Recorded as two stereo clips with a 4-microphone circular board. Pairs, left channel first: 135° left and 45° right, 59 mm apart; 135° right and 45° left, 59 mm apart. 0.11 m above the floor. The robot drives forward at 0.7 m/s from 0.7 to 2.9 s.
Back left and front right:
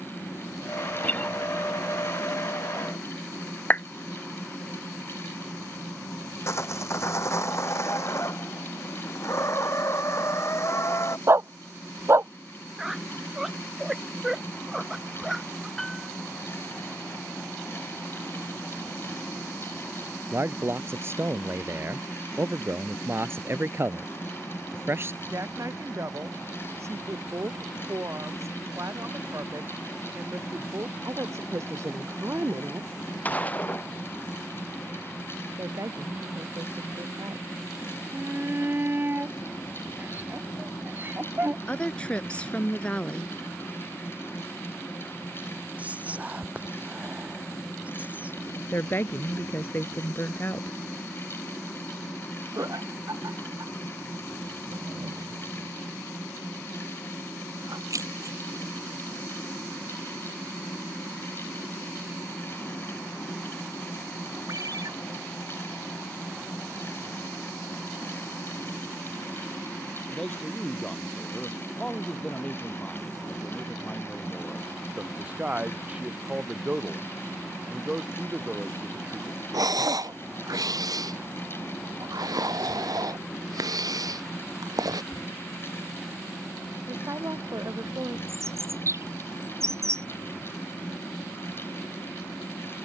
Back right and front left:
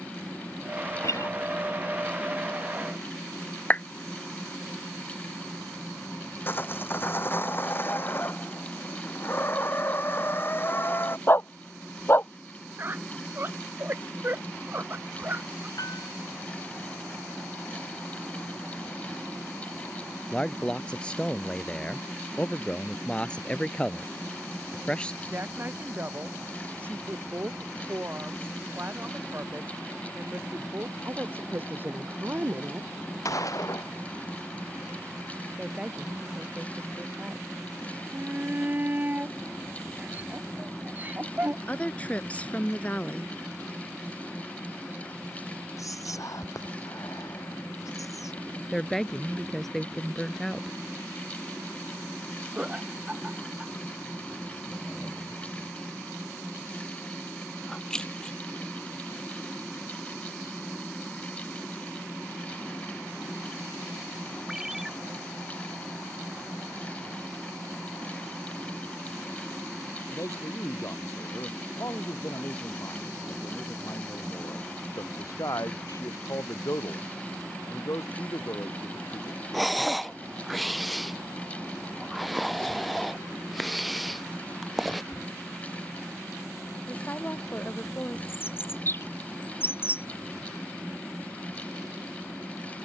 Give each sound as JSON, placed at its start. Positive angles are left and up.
{"t": 1.0, "sound": "a guitar", "azimuth_deg": -165}
{"t": 3.7, "sound": "a clap", "azimuth_deg": 180}
{"t": 6.5, "sound": "sawing", "azimuth_deg": 175}
{"t": 11.3, "sound": "a dog barking", "azimuth_deg": -85}
{"t": 12.8, "sound": "a squeak", "azimuth_deg": 35}
{"t": 15.8, "sound": "a piano", "azimuth_deg": -140}
{"t": 20.3, "sound": "a man speaking", "azimuth_deg": -65}
{"t": 25.3, "sound": "a woman speaking", "azimuth_deg": -10}
{"t": 31.1, "sound": "a woman speaking", "azimuth_deg": -10}
{"t": 33.2, "sound": "a gunshot", "azimuth_deg": -160}
{"t": 35.6, "sound": "a woman speaking", "azimuth_deg": -25}
{"t": 38.1, "sound": "a shout", "azimuth_deg": -5}
{"t": 41.7, "sound": "a woman speaking", "azimuth_deg": -175}
{"t": 45.8, "sound": "whispering", "azimuth_deg": -110}
{"t": 48.7, "sound": "a woman speaking", "azimuth_deg": 145}
{"t": 52.5, "sound": "laughter", "azimuth_deg": -25}
{"t": 54.7, "sound": "a toilet flushing", "azimuth_deg": -50}
{"t": 57.9, "sound": "keys jangling", "azimuth_deg": -55}
{"t": 64.5, "sound": "a ringtone", "azimuth_deg": -35}
{"t": 70.1, "sound": "a man speaking", "azimuth_deg": -155}
{"t": 75.0, "sound": "a man speaking", "azimuth_deg": -110}
{"t": 79.5, "sound": "breathing", "azimuth_deg": -45}
{"t": 85.1, "sound": "a thud", "azimuth_deg": -45}
{"t": 86.9, "sound": "a woman speaking", "azimuth_deg": -75}
{"t": 88.3, "sound": "a bird", "azimuth_deg": -85}